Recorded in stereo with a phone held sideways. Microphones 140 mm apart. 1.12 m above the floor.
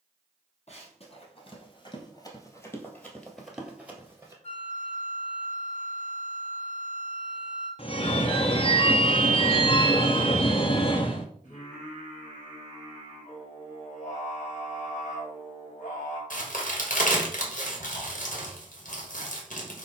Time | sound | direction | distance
0.7 | running footsteps | 50° left (ahead or behind) | 1.7 m
4.4 | a flute | 50° left (ahead or behind) | 2.5 m
7.8 | a phone ringing | 40° left (ahead or behind) | 0.6 m
11.4 | singing | 70° left (ahead or behind) | 3 m
16.3 | a crack | 75° left (ahead or behind) | 1.3 m